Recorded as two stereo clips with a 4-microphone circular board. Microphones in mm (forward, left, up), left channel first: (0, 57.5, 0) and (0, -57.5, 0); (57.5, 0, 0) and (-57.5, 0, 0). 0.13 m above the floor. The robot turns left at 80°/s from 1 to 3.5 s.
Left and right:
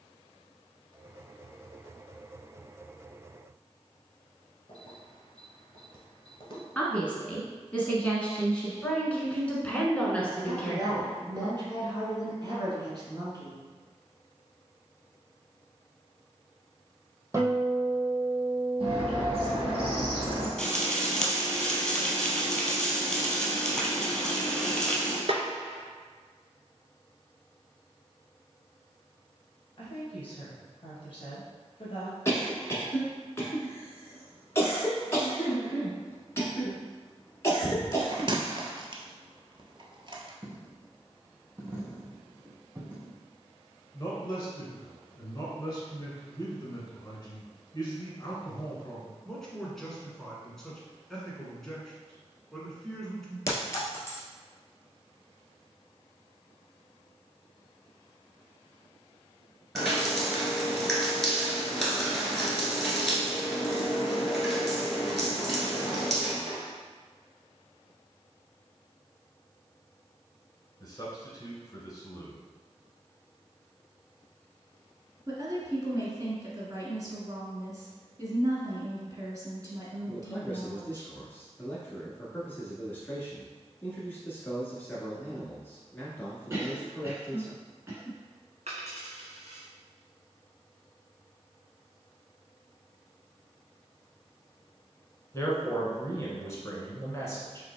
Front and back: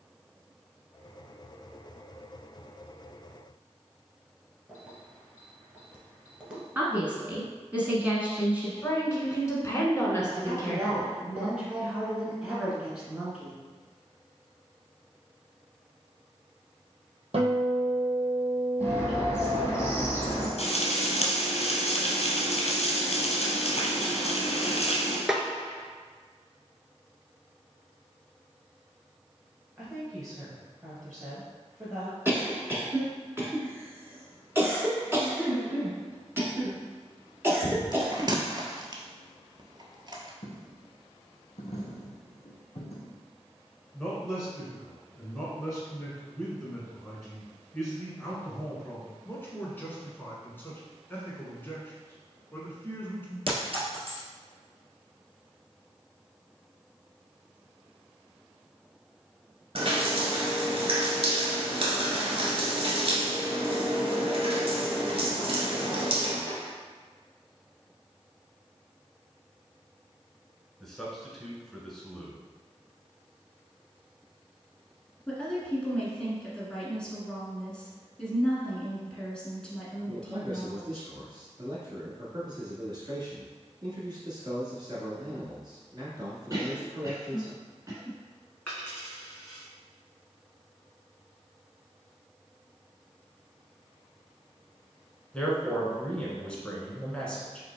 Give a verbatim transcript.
Obviously, the suggestion should really, really depend on us to be After that, careful. Ben tried harder than ever to catch the monkey. "I thank you, sir," Arthur said, "for that." Not less difficult and not less connected with the mental hygiene is the alcohol problem, much more justified than such ethical objections or the fears which The substitute for the saloon. What other people may think of the rightness or wrongness is nothing in comparison to my own The deep progress of this knowledge. discourse, the lecturer, for purposes of illustration, introduced the skulls of several animals, mapped off in the most correct and Therefore, Brian was bringing the message.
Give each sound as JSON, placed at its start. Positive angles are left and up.
{"t": 4.7, "sound": "keys jangling", "azimuth_deg": 100, "distance_m": 1.4}
{"t": 6.8, "sound": "a woman speaking", "azimuth_deg": 135, "distance_m": 1.1}
{"t": 8.8, "sound": "a woman speaking", "azimuth_deg": 25, "distance_m": 1.1}
{"t": 10.4, "sound": "a woman speaking", "azimuth_deg": -95, "distance_m": 1.9}
{"t": 17.3, "sound": "a guitar", "azimuth_deg": -155, "distance_m": 1.0}
{"t": 18.8, "sound": "a bird", "azimuth_deg": -65, "distance_m": 1.5}
{"t": 20.6, "sound": "frying", "azimuth_deg": 5, "distance_m": 1.1}
{"t": 25.3, "sound": "a snare drum", "azimuth_deg": -95, "distance_m": 0.5}
{"t": 29.8, "sound": "a woman speaking", "azimuth_deg": 120, "distance_m": 2.0}
{"t": 32.2, "sound": "a cough", "azimuth_deg": 130, "distance_m": 1.2}
{"t": 37.9, "sound": "a bell", "azimuth_deg": -130, "distance_m": 0.7}
{"t": 40.4, "sound": "a dropped coin", "azimuth_deg": -20, "distance_m": 1.7}
{"t": 43.9, "sound": "a man speaking", "azimuth_deg": 85, "distance_m": 1.3}
{"t": 49.2, "sound": "a man speaking", "azimuth_deg": 10, "distance_m": 1.2}
{"t": 53.5, "sound": "a clink", "azimuth_deg": 150, "distance_m": 1.3}
{"t": 59.8, "sound": "dripping", "azimuth_deg": 180, "distance_m": 1.4}
{"t": 66.5, "sound": "a snare drum", "azimuth_deg": -50, "distance_m": 1.1}
{"t": 70.8, "sound": "a man speaking", "azimuth_deg": 85, "distance_m": 1.2}
{"t": 75.3, "sound": "a woman speaking", "azimuth_deg": -75, "distance_m": 1.5}
{"t": 80.1, "sound": "a man speaking", "azimuth_deg": 155, "distance_m": 1.4}
{"t": 86.5, "sound": "a cough", "azimuth_deg": -145, "distance_m": 1.9}
{"t": 88.7, "sound": "a dropped coin", "azimuth_deg": -75, "distance_m": 1.9}
{"t": 95.3, "sound": "a man speaking", "azimuth_deg": 70, "distance_m": 1.3}